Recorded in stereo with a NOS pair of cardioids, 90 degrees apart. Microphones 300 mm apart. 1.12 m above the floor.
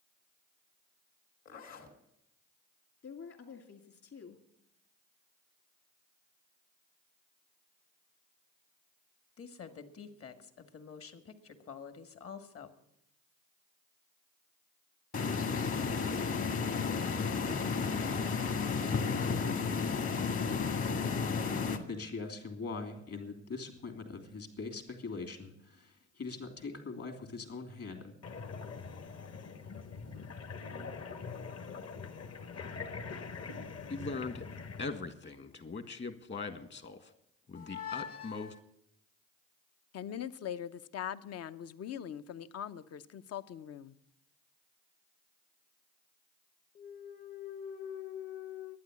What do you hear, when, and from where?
1.4 s a zipper: 60° left, 3 m
3.0 s a woman speaking: 50° left, 3 m
9.4 s a woman speaking: 50° left, 1.7 m
15.1 s a hiss: 45° left, 1.9 m
21.9 s a man speaking: 55° left, 3 m
28.2 s breathing: 55° left, 1.6 m
33.9 s a man speaking: 40° left, 1.6 m
37.5 s a squeak: 50° left, 2 m
39.9 s a woman speaking: 55° left, 0.7 m
46.8 s a clunk: 30° left, 0.8 m